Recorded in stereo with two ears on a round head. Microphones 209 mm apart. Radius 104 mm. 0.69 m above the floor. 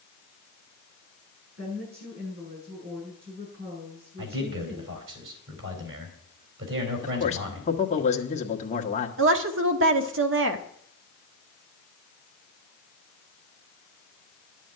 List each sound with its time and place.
1.6 s a woman speaking: 50° right (ahead or behind), 8 m
4.2 s a man speaking: 55° right (ahead or behind), 4 m
7.0 s a man speaking: 30° left (ahead or behind), 1.5 m
9.2 s a woman speaking: 55° right (ahead or behind), 1.4 m